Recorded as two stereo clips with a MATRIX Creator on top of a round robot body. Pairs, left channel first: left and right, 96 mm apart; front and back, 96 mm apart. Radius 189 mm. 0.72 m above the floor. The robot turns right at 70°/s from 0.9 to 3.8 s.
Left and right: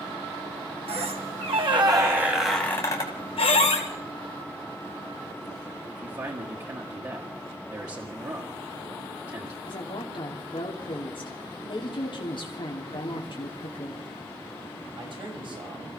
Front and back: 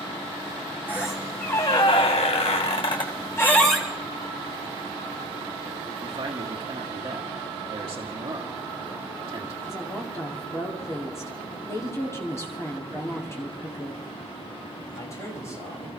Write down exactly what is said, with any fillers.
Find that we cannot do that. There is something wrong. Tent. As I walked off, well pleased, Lady Georgina's friend ran after me quickly. I turned and saw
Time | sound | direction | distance
0.9 | a squeak | 110° right | 2 m
5.9 | a man speaking | 135° right | 2 m
9.7 | a woman speaking | 60° left | 2.5 m
14.9 | a man speaking | 60° right | 6 m